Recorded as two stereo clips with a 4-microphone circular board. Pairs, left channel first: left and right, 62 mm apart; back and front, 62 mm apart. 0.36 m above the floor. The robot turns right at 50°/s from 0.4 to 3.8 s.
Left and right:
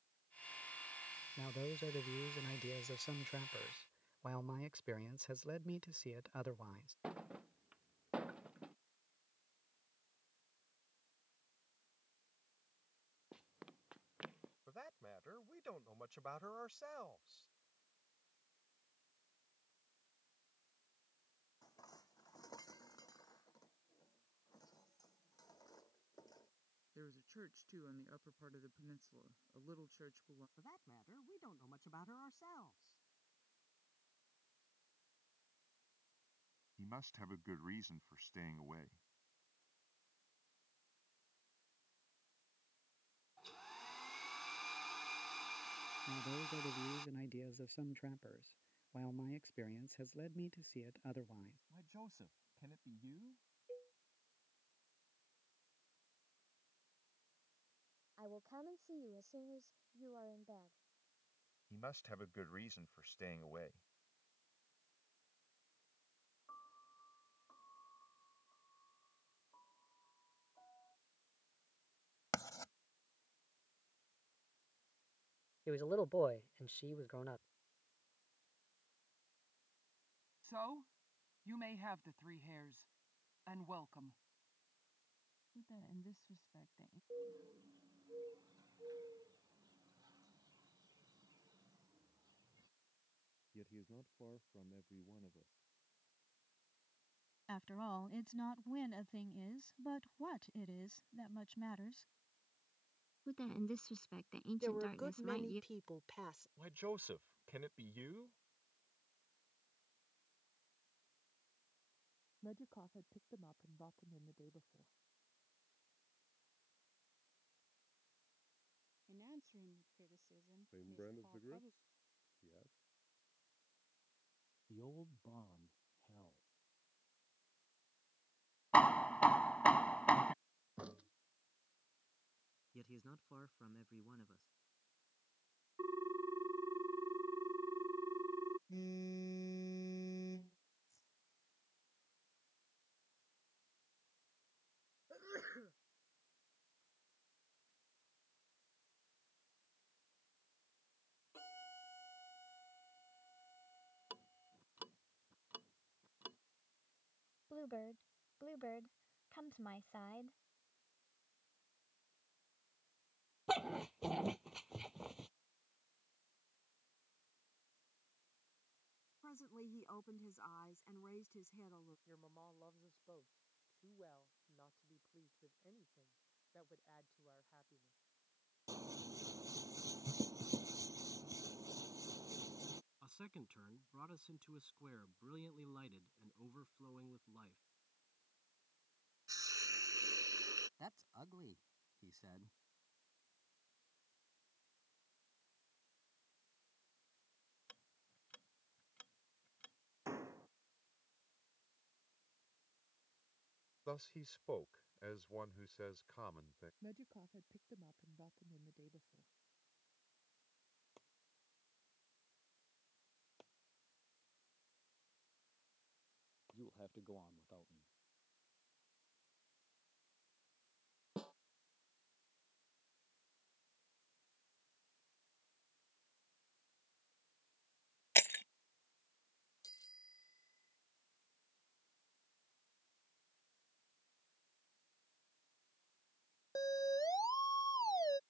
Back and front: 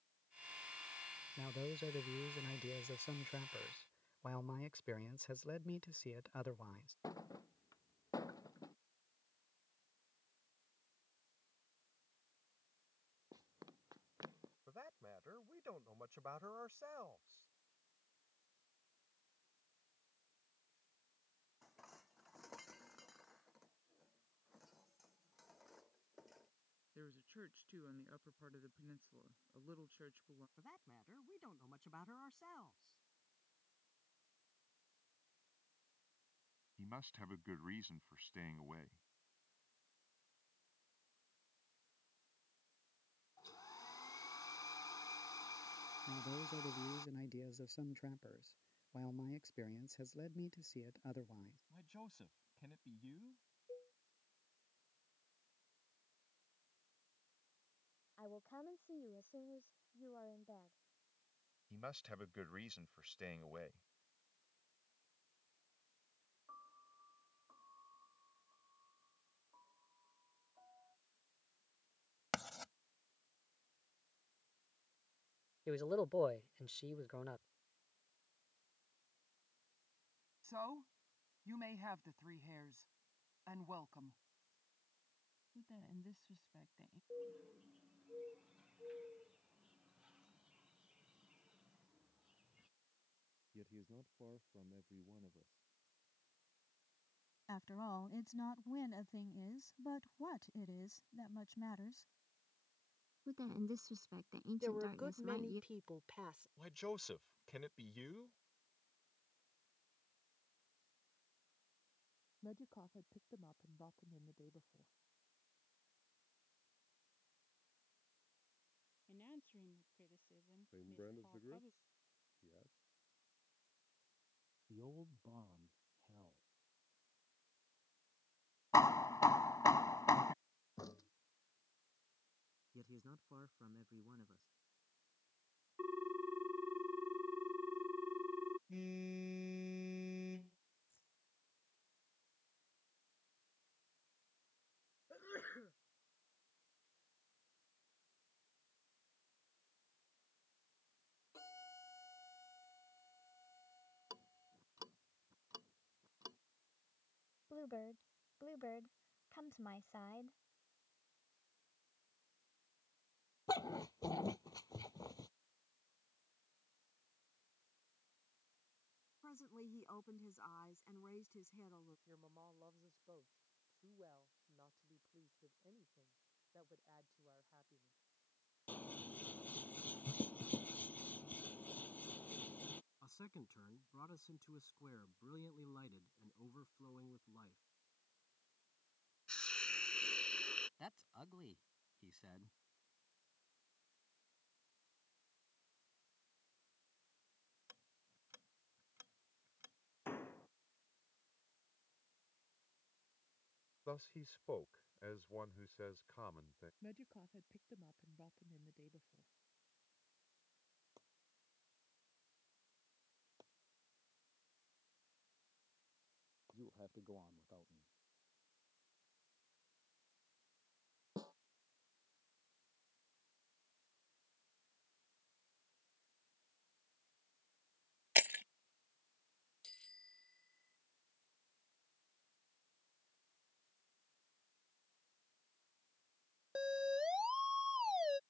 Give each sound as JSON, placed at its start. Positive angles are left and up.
{"t": 1.4, "sound": "a man speaking", "azimuth_deg": 100}
{"t": 7.0, "sound": "a thud", "azimuth_deg": -160}
{"t": 13.3, "sound": "running footsteps", "azimuth_deg": -10}
{"t": 14.7, "sound": "a man speaking", "azimuth_deg": -5}
{"t": 21.6, "sound": "dishes clattering", "azimuth_deg": 85}
{"t": 26.9, "sound": "a woman speaking", "azimuth_deg": -55}
{"t": 30.6, "sound": "a man speaking", "azimuth_deg": 95}
{"t": 36.8, "sound": "a man speaking", "azimuth_deg": -60}
{"t": 43.4, "sound": "a hair dryer", "azimuth_deg": 180}
{"t": 46.1, "sound": "a man speaking", "azimuth_deg": 150}
{"t": 51.7, "sound": "a man speaking", "azimuth_deg": -95}
{"t": 53.7, "sound": "a cowbell", "azimuth_deg": -155}
{"t": 58.2, "sound": "a woman speaking", "azimuth_deg": -120}
{"t": 61.7, "sound": "a man speaking", "azimuth_deg": 75}
{"t": 66.5, "sound": "a piano", "azimuth_deg": 40}
{"t": 72.3, "sound": "writing", "azimuth_deg": 90}
{"t": 75.7, "sound": "a man speaking", "azimuth_deg": 110}
{"t": 80.4, "sound": "a woman speaking", "azimuth_deg": -35}
{"t": 85.5, "sound": "a woman speaking", "azimuth_deg": 90}
{"t": 87.1, "sound": "a bird", "azimuth_deg": -80}
{"t": 93.5, "sound": "a man speaking", "azimuth_deg": 40}
{"t": 97.5, "sound": "a woman speaking", "azimuth_deg": 165}
{"t": 103.3, "sound": "a woman speaking", "azimuth_deg": 15}
{"t": 104.6, "sound": "a woman speaking", "azimuth_deg": -15}
{"t": 106.6, "sound": "a man speaking", "azimuth_deg": -95}
{"t": 112.4, "sound": "a woman speaking", "azimuth_deg": 145}
{"t": 119.1, "sound": "a woman speaking", "azimuth_deg": -120}
{"t": 120.7, "sound": "a man speaking", "azimuth_deg": 145}
{"t": 124.7, "sound": "a man speaking", "azimuth_deg": 40}
{"t": 128.7, "sound": "hammering", "azimuth_deg": 160}
{"t": 130.8, "sound": "a crack", "azimuth_deg": -160}
{"t": 132.7, "sound": "a man speaking", "azimuth_deg": 5}
{"t": 135.8, "sound": "a ringtone", "azimuth_deg": -60}
{"t": 138.7, "sound": "a phone buzzing", "azimuth_deg": 80}
{"t": 140.9, "sound": "keys jangling", "azimuth_deg": 125}
{"t": 145.1, "sound": "a sneeze", "azimuth_deg": -125}
{"t": 151.3, "sound": "a violin", "azimuth_deg": 140}
{"t": 154.1, "sound": "ticking", "azimuth_deg": -30}
{"t": 157.5, "sound": "a woman speaking", "azimuth_deg": 145}
{"t": 163.5, "sound": "a dog barking", "azimuth_deg": -175}
{"t": 169.2, "sound": "a woman speaking", "azimuth_deg": 135}
{"t": 172.1, "sound": "a woman speaking", "azimuth_deg": 20}
{"t": 178.7, "sound": "scissors", "azimuth_deg": -120}
{"t": 183.0, "sound": "a man speaking", "azimuth_deg": -160}
{"t": 189.3, "sound": "a hiss", "azimuth_deg": -105}
{"t": 190.8, "sound": "a man speaking", "azimuth_deg": -75}
{"t": 197.7, "sound": "ticking", "azimuth_deg": 30}
{"t": 200.1, "sound": "a door slam", "azimuth_deg": -125}
{"t": 203.9, "sound": "a man speaking", "azimuth_deg": 165}
{"t": 206.8, "sound": "a woman speaking", "azimuth_deg": -110}
{"t": 211.0, "sound": "chopping", "azimuth_deg": 0}
{"t": 216.5, "sound": "a man speaking", "azimuth_deg": 25}
{"t": 221.2, "sound": "a snare drum", "azimuth_deg": -10}
{"t": 228.2, "sound": "breaking glass", "azimuth_deg": 50}
{"t": 229.6, "sound": "a bicycle bell", "azimuth_deg": 100}
{"t": 236.6, "sound": "a siren", "azimuth_deg": 75}